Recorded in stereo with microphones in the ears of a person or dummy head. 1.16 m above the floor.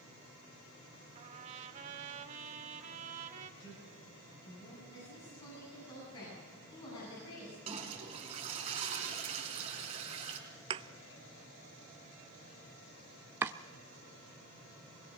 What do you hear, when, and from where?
1.1 s a trumpet: 40° right (ahead or behind), 1.7 m
3.6 s a man speaking: 30° left (ahead or behind), 7.5 m
4.9 s a woman speaking: 25° left (ahead or behind), 10 m
7.7 s a toilet flushing: 35° right (ahead or behind), 4 m
10.7 s a thud: 30° right (ahead or behind), 0.6 m
13.4 s chopping: 10° right (ahead or behind), 0.5 m